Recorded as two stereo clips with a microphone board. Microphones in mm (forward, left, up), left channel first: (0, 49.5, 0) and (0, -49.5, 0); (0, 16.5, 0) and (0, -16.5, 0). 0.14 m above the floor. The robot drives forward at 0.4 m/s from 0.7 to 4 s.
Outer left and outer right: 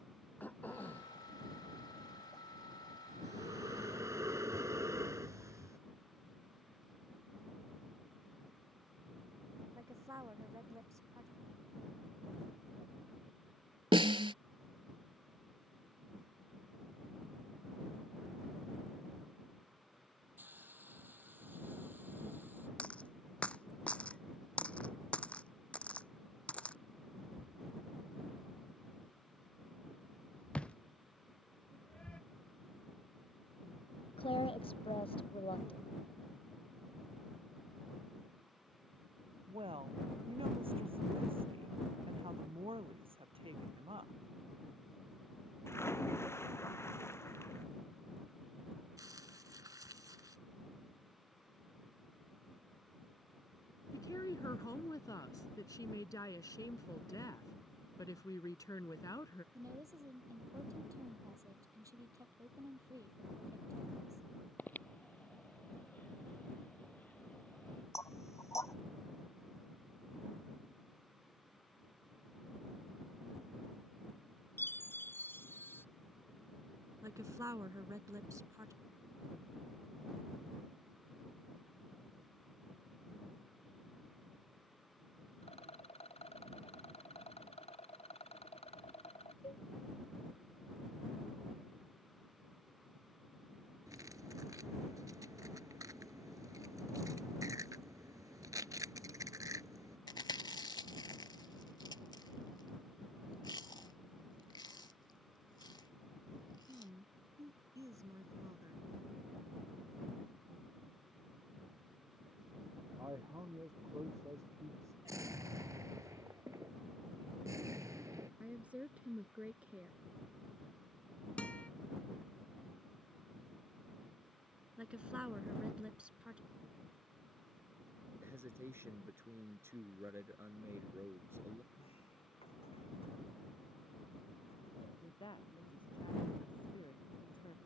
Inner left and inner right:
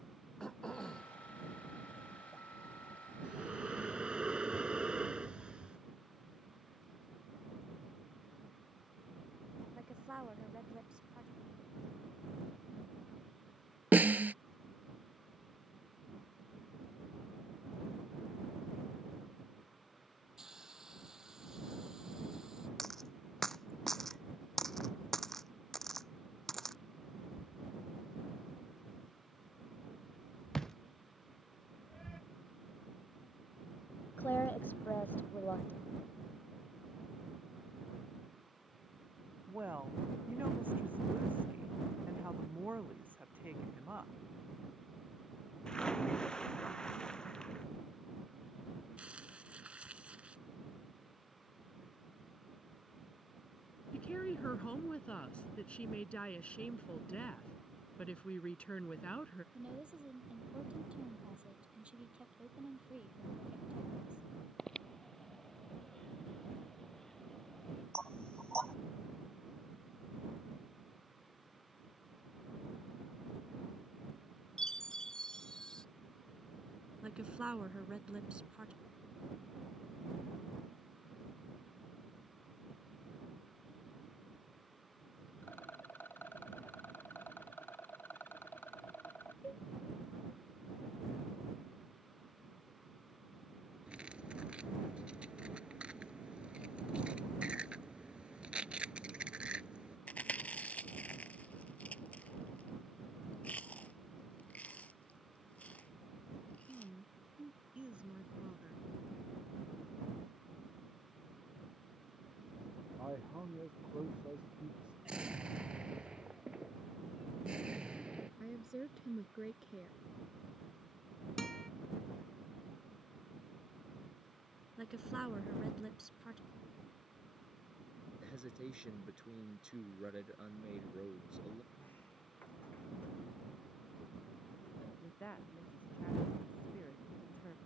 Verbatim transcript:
Like a flower, her red lips touched me. Claire expressed reluctance. Well, you know Missus Lucy, and how the Morleys have taken him up. To carry her home with us, that she may die a shameful death. But if we return without her... The notice is an important turn passage, and should be kept open and free for the public purpose. Like a flower, her red lips parted. I hung as close as he. I observed him with great care. Like a flower, her red lips parted. Hesitation between two rutted, unmade roads. With that, Missus Patterson's spirit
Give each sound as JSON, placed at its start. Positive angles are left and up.
{"t": 0.4, "sound": "throat clearing", "side_deg": 15}
{"t": 3.2, "sound": "breathing", "side_deg": -35}
{"t": 9.8, "sound": "a woman speaking", "side_deg": -30}
{"t": 13.9, "sound": "a snare drum", "side_deg": -60}
{"t": 20.4, "sound": "a hiss", "side_deg": -20}
{"t": 22.8, "sound": "a dropped coin", "side_deg": 10}
{"t": 27.4, "sound": "a thud", "side_deg": 10}
{"t": 34.2, "sound": "a woman speaking", "side_deg": 65}
{"t": 39.5, "sound": "a woman speaking", "side_deg": -65}
{"t": 45.7, "sound": "a splash", "side_deg": 25}
{"t": 49.0, "sound": "crumpling", "side_deg": -35}
{"t": 53.9, "sound": "a woman speaking", "side_deg": 35}
{"t": 59.5, "sound": "a woman speaking", "side_deg": -35}
{"t": 64.6, "sound": "breathing", "side_deg": 20}
{"t": 67.9, "sound": "knocking", "side_deg": 30}
{"t": 74.6, "sound": "a chime", "side_deg": 20}
{"t": 77.0, "sound": "a woman speaking", "side_deg": -35}
{"t": 85.4, "sound": "a rattle", "side_deg": 85}
{"t": 89.4, "sound": "a cowbell", "side_deg": 75}
{"t": 93.9, "sound": "cutlery clinking", "side_deg": -35}
{"t": 100.1, "sound": "chewing", "side_deg": 45}
{"t": 106.7, "sound": "a woman speaking", "side_deg": -35}
{"t": 113.0, "sound": "a man speaking", "side_deg": -30}
{"t": 115.0, "sound": "an explosion", "side_deg": -35}
{"t": 118.4, "sound": "a woman speaking", "side_deg": -15}
{"t": 121.4, "sound": "a guitar", "side_deg": 15}
{"t": 124.8, "sound": "a woman speaking", "side_deg": -10}
{"t": 128.2, "sound": "a man speaking", "side_deg": -25}
{"t": 131.7, "sound": "a sliding door", "side_deg": 75}
{"t": 135.0, "sound": "a woman speaking", "side_deg": 55}